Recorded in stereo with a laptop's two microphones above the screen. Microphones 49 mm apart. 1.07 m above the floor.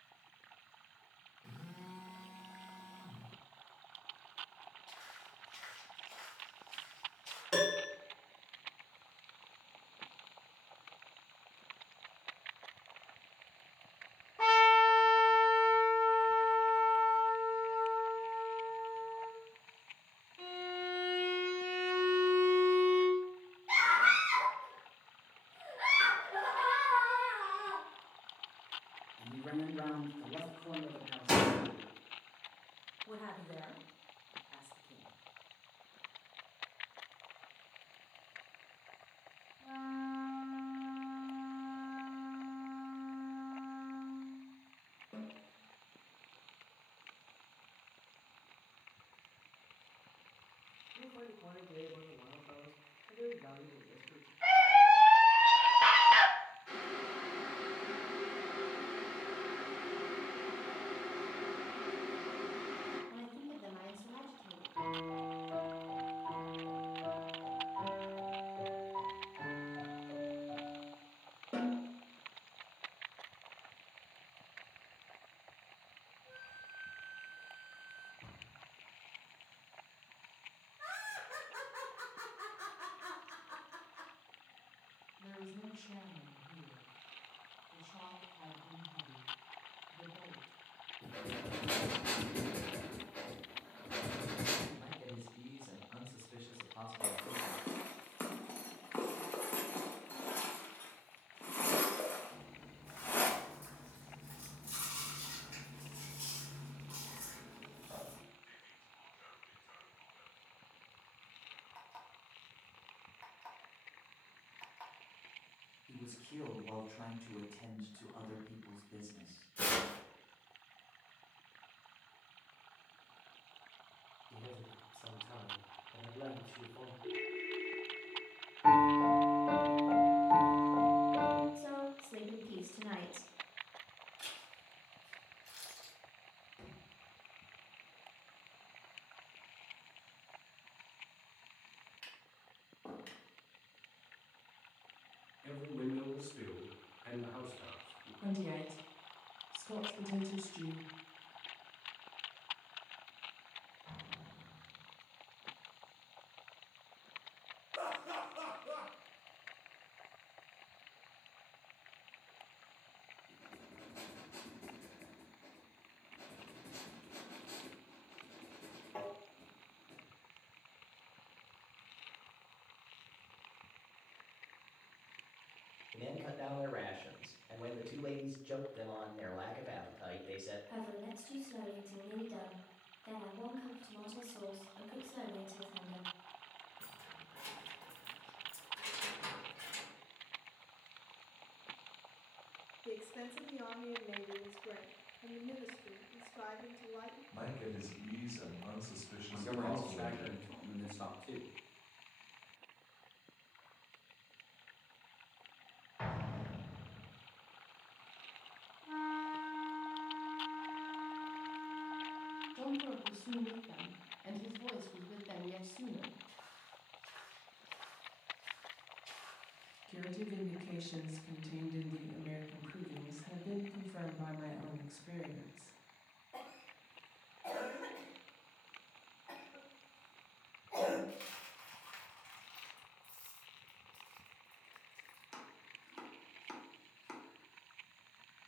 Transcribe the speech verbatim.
Running round the left corner of the house. What have you there? Asked the king. You find a quiet day among the wildflowers, a very valuable district. There is no sharing here. The shawl had been heavy. The boat. He might get his ease and unsuspicious of possible improvement. He was killed while trying to attend to other people's business. He hesitated some time, and at length she followed. So, sleep in peace tonight. Every window was filled, and the house tops. twenty-eight. Scotch potato stew. The men cut down their rations, and when the two ladies joked them on their lack of appetite, they said, Evan, let's do slowly until nearly done. Then add one cup of tomato sauce and cook slowly until tender. The expense of the army and navy was great, and the ministry was striving to lighten. Mike at his ease and unsuspicious. Montgomery also staggered and Tottenham then stopped too. John Brooke was soon with them, and his voice was with them yet sooner. Curative indications contained in the American provings have been confirmed by my own experience.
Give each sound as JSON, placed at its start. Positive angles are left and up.
{"t": 1.4, "sound": "a phone buzzing", "side_deg": 0, "distance_m": 0.8}
{"t": 4.9, "sound": "footsteps", "side_deg": -10, "distance_m": 1.9}
{"t": 7.5, "sound": "a piano", "side_deg": 5, "distance_m": 1.3}
{"t": 14.4, "sound": "a trumpet", "side_deg": 15, "distance_m": 1.0}
{"t": 20.4, "sound": "a violin", "side_deg": -70, "distance_m": 0.9}
{"t": 23.7, "sound": "a scream", "side_deg": -30, "distance_m": 1.1}
{"t": 29.2, "sound": "a man speaking", "side_deg": 15, "distance_m": 1.0}
{"t": 31.3, "sound": "a door slam", "side_deg": -10, "distance_m": 1.1}
{"t": 33.1, "sound": "a woman speaking", "side_deg": 50, "distance_m": 0.7}
{"t": 39.6, "sound": "a flute", "side_deg": -15, "distance_m": 1.1}
{"t": 45.1, "sound": "a snare drum", "side_deg": 45, "distance_m": 0.7}
{"t": 51.0, "sound": "a man speaking", "side_deg": 85, "distance_m": 0.8}
{"t": 54.4, "sound": "a scream", "side_deg": -20, "distance_m": 0.7}
{"t": 56.7, "sound": "boiling", "side_deg": 10, "distance_m": 1.0}
{"t": 63.1, "sound": "a woman speaking", "side_deg": 70, "distance_m": 1.0}
{"t": 64.8, "sound": "a piano", "side_deg": -60, "distance_m": 0.9}
{"t": 71.5, "sound": "a snare drum", "side_deg": -55, "distance_m": 1.2}
{"t": 76.2, "sound": "a flute", "side_deg": -25, "distance_m": 0.8}
{"t": 78.2, "sound": "a cupboard door", "side_deg": -25, "distance_m": 0.7}
{"t": 80.8, "sound": "laughter", "side_deg": -65, "distance_m": 0.9}
{"t": 85.2, "sound": "a woman speaking", "side_deg": 10, "distance_m": 0.7}
{"t": 91.0, "sound": "breathing", "side_deg": 30, "distance_m": 0.8}
{"t": 94.8, "sound": "a man speaking", "side_deg": -40, "distance_m": 0.6}
{"t": 97.0, "sound": "dishes clattering", "side_deg": 45, "distance_m": 0.6}
{"t": 102.3, "sound": "chewing", "side_deg": -45, "distance_m": 1.5}
{"t": 108.4, "sound": "whispering", "side_deg": 30, "distance_m": 0.9}
{"t": 111.8, "sound": "an alarm clock", "side_deg": -30, "distance_m": 0.7}
{"t": 115.9, "sound": "a man speaking", "side_deg": 35, "distance_m": 0.8}
{"t": 119.6, "sound": "tearing paper", "side_deg": 35, "distance_m": 0.8}
{"t": 124.3, "sound": "a man speaking", "side_deg": 25, "distance_m": 0.6}
{"t": 127.0, "sound": "a ringtone", "side_deg": -35, "distance_m": 0.6}
{"t": 128.6, "sound": "a piano", "side_deg": -20, "distance_m": 0.5}
{"t": 131.6, "sound": "a woman speaking", "side_deg": -45, "distance_m": 0.6}
{"t": 134.2, "sound": "a zipper", "side_deg": 0, "distance_m": 1.1}
{"t": 136.6, "sound": "a thud", "side_deg": 10, "distance_m": 0.7}
{"t": 142.0, "sound": "tapping", "side_deg": 25, "distance_m": 0.9}
{"t": 145.4, "sound": "a man speaking", "side_deg": -65, "distance_m": 1.8}
{"t": 148.2, "sound": "a woman speaking", "side_deg": -60, "distance_m": 0.9}
{"t": 153.8, "sound": "an explosion", "side_deg": -45, "distance_m": 1.4}
{"t": 157.8, "sound": "laughter", "side_deg": -65, "distance_m": 0.8}
{"t": 163.3, "sound": "breathing", "side_deg": 70, "distance_m": 1.0}
{"t": 168.9, "sound": "tapping", "side_deg": 25, "distance_m": 0.8}
{"t": 175.9, "sound": "a man speaking", "side_deg": -25, "distance_m": 1.7}
{"t": 180.7, "sound": "a woman speaking", "side_deg": -25, "distance_m": 1.0}
{"t": 186.8, "sound": "keys jangling", "side_deg": -85, "distance_m": 2.0}
{"t": 192.8, "sound": "a woman speaking", "side_deg": 50, "distance_m": 0.6}
{"t": 197.3, "sound": "a man speaking", "side_deg": 65, "distance_m": 1.0}
{"t": 199.3, "sound": "a man speaking", "side_deg": 45, "distance_m": 1.1}
{"t": 206.0, "sound": "an explosion", "side_deg": 20, "distance_m": 0.6}
{"t": 208.8, "sound": "a flute", "side_deg": -35, "distance_m": 1.1}
{"t": 212.6, "sound": "a woman speaking", "side_deg": 25, "distance_m": 0.6}
{"t": 216.3, "sound": "footsteps", "side_deg": -60, "distance_m": 2.0}
{"t": 219.9, "sound": "a woman speaking", "side_deg": 0, "distance_m": 0.6}
{"t": 226.3, "sound": "a cough", "side_deg": 60, "distance_m": 0.9}
{"t": 231.1, "sound": "a dropped coin", "side_deg": 30, "distance_m": 0.7}
{"t": 235.3, "sound": "chopping", "side_deg": 5, "distance_m": 0.7}